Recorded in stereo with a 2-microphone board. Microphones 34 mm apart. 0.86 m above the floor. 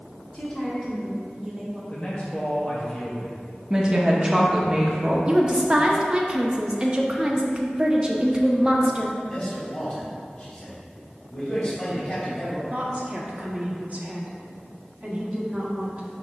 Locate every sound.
0.3 s a woman speaking: 35° left (ahead or behind), 1.8 m; by 1.8 s 20° right (ahead or behind), 2 m
1.9 s a man speaking: 25° left (ahead or behind), 0.9 m
3.7 s a woman speaking: 20° right (ahead or behind), 1.1 m
5.3 s a woman speaking: 25° right (ahead or behind), 0.8 m
9.3 s a man speaking: 40° left (ahead or behind), 2.5 m
12.7 s a woman speaking: 35° right (ahead or behind), 1.1 m